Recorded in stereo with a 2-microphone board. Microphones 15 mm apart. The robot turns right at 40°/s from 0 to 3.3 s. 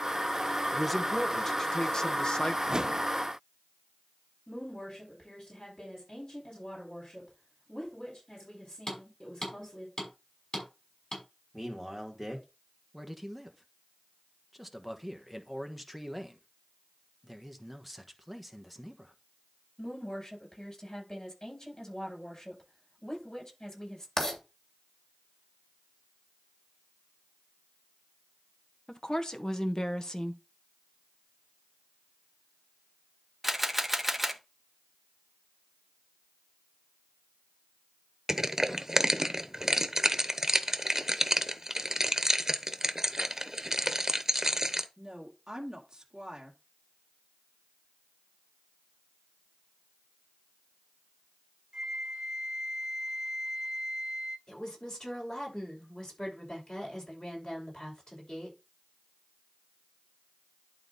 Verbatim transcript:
It is important to take some discipline. Moon worship appears to have been as ancient as water worship, with which, as we have seen, it was closely... Meanwhile, Dick... Where did he live? Just above here, in Orange Tree Lane. There is no such place in this neighborhood. Moon worship appears to have been as ancient as water worship, with which, as we have... Of course it was embarrassing. No, I'm not Squire. It was Mister Aladdin, whispered Rebecca as they ran down the path to the gate.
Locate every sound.
0.7 s a man speaking: 10° right, 1.1 m; by 2.5 s 65° left, 1.1 m
2.6 s a whoosh: 40° right (ahead or behind), 0.5 m
4.5 s a woman speaking: 70° left (ahead or behind), 4.5 m
8.9 s hammering: 50° left (ahead or behind), 5.5 m
11.5 s a man speaking: 5° left (ahead or behind), 2.5 m
12.9 s a man speaking: centre (ahead or behind), 1.2 m
19.8 s a woman speaking: 45° left (ahead or behind), 7 m
24.2 s writing: 30° left (ahead or behind), 2.5 m
28.9 s a woman speaking: 40° left (ahead or behind), 1.0 m
33.4 s a camera shutter: 5° right (ahead or behind), 1.0 m
38.3 s crushing: 25° right (ahead or behind), 0.8 m
45.0 s a woman speaking: 35° right (ahead or behind), 1.9 m
51.7 s a flute: 45° right (ahead or behind), 2.0 m
54.5 s a woman speaking: 60° left (ahead or behind), 5.5 m